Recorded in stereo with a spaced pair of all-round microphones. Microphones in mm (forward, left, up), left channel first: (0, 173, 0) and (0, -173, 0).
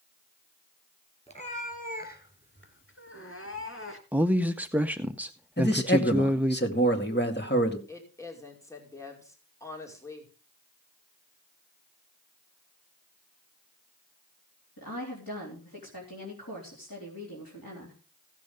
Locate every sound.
1.3 s a cat meowing: 20° left (ahead or behind), 2.5 m; by 4.0 s 35° left (ahead or behind), 2.0 m
4.1 s a man speaking: 5° right (ahead or behind), 0.5 m
5.6 s a man speaking: 30° left (ahead or behind), 2.5 m
7.9 s a woman speaking: 10° left (ahead or behind), 2.5 m
14.8 s a woman speaking: 85° left, 3.5 m